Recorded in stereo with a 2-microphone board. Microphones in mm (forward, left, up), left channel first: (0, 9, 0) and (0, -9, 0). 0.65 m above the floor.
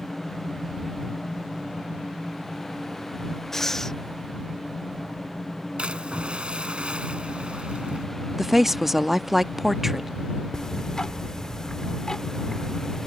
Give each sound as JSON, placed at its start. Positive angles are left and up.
{"t": 3.5, "sound": "breathing", "side_deg": 25}
{"t": 5.8, "sound": "a splash", "side_deg": -80}
{"t": 8.4, "sound": "a woman speaking", "side_deg": -15}
{"t": 10.5, "sound": "ticking", "side_deg": 40}